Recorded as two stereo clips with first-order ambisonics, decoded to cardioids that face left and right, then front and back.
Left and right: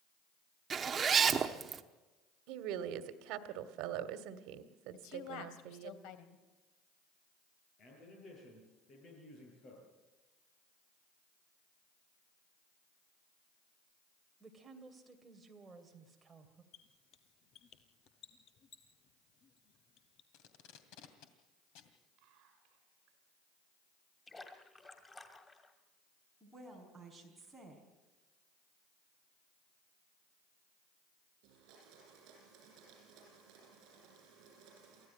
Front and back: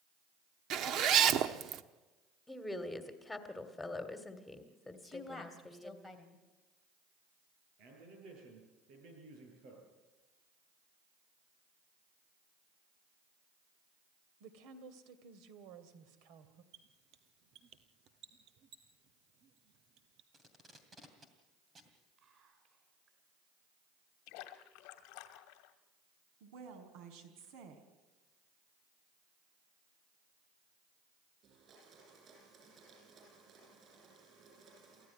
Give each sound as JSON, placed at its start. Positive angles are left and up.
{"t": 0.7, "sound": "a zipper", "azimuth_deg": -150, "distance_m": 0.9}
{"t": 2.5, "sound": "a woman speaking", "azimuth_deg": -80, "distance_m": 1.6}
{"t": 4.9, "sound": "a woman speaking", "azimuth_deg": 95, "distance_m": 2.5}
{"t": 7.8, "sound": "a man speaking", "azimuth_deg": 150, "distance_m": 9.5}
{"t": 14.4, "sound": "a woman speaking", "azimuth_deg": -170, "distance_m": 2.5}
{"t": 16.7, "sound": "a squeak", "azimuth_deg": 140, "distance_m": 1.7}
{"t": 20.3, "sound": "tape being pulled", "azimuth_deg": 105, "distance_m": 2.5}
{"t": 22.2, "sound": "whispering", "azimuth_deg": -125, "distance_m": 5.0}
{"t": 24.3, "sound": "a splash", "azimuth_deg": 15, "distance_m": 1.7}
{"t": 26.4, "sound": "a woman speaking", "azimuth_deg": -175, "distance_m": 4.5}
{"t": 31.4, "sound": "a blender", "azimuth_deg": -125, "distance_m": 8.5}